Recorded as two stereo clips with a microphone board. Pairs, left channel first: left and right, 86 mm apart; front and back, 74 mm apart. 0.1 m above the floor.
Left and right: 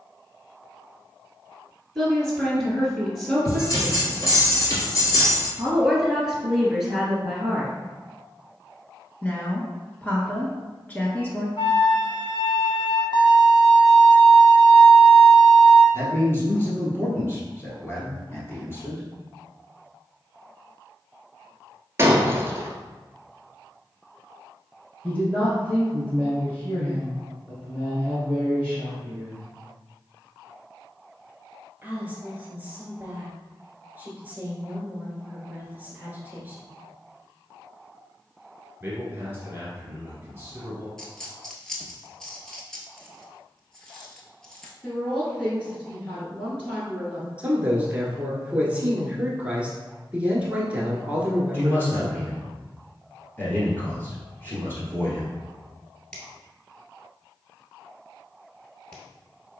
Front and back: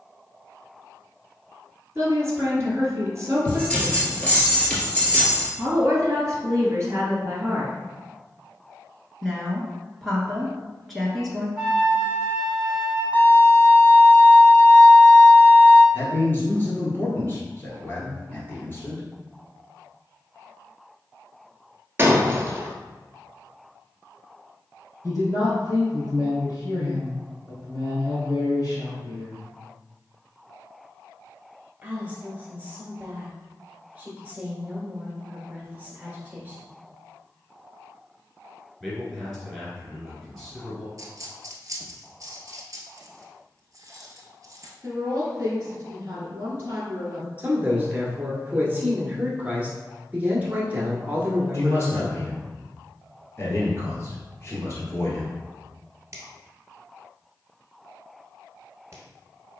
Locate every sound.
1.9 s a woman speaking: 170° left, 2.0 m
3.5 s a bell: 65° left, 1.6 m
5.6 s a woman speaking: 170° right, 1.5 m
9.2 s a woman speaking: 85° left, 1.1 m
11.6 s a flute: 75° left, 1.6 m
13.1 s a violin: 105° left, 1.3 m
15.9 s a man speaking: 45° left, 1.6 m
22.0 s breaking glass: 135° right, 0.7 m
25.0 s a woman speaking: 25° left, 1.8 m
31.8 s a woman speaking: 135° right, 1.4 m
38.8 s a man speaking: 85° right, 1.7 m
41.0 s a dropped coin: 170° left, 0.8 m
44.8 s a woman speaking: 160° left, 1.3 m
47.4 s a man speaking: 145° right, 1.2 m
51.5 s a man speaking: 35° left, 1.6 m
56.1 s a finger snap: 165° left, 1.8 m